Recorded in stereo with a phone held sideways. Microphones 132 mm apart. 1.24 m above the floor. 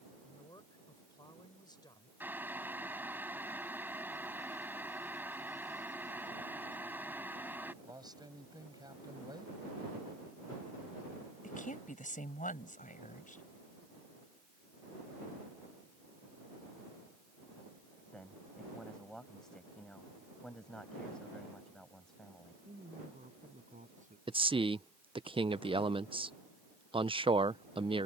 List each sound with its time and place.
0.2 s a woman speaking: 30° left (ahead or behind)
2.2 s boiling: 15° right (ahead or behind)
7.8 s a man speaking: 30° right (ahead or behind)
11.4 s a woman speaking: 85° left
18.1 s a man speaking: 5° left (ahead or behind)
22.6 s a man speaking: 75° right (ahead or behind)
24.3 s a man speaking: 40° right (ahead or behind)